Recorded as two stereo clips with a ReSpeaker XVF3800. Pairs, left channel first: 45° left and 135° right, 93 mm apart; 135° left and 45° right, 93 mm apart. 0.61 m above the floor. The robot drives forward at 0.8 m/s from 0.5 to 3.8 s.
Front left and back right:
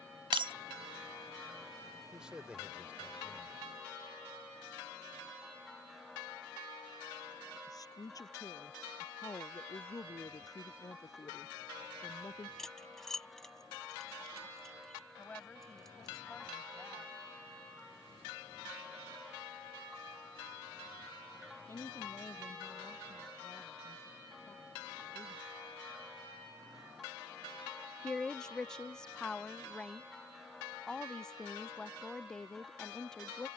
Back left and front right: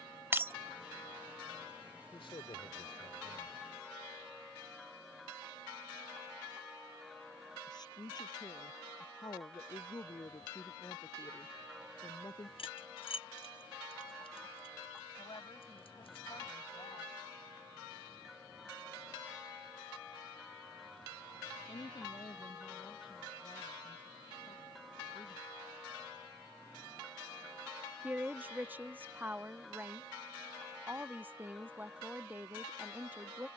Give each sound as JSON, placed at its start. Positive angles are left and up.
{"t": 0.3, "sound": "breaking glass", "azimuth_deg": -110}
{"t": 2.1, "sound": "a man speaking", "azimuth_deg": 145}
{"t": 7.7, "sound": "a woman speaking", "azimuth_deg": 95}
{"t": 12.6, "sound": "cutlery clinking", "azimuth_deg": 130}
{"t": 15.2, "sound": "a woman speaking", "azimuth_deg": 120}
{"t": 21.7, "sound": "a woman speaking", "azimuth_deg": 105}
{"t": 28.0, "sound": "a woman speaking", "azimuth_deg": -25}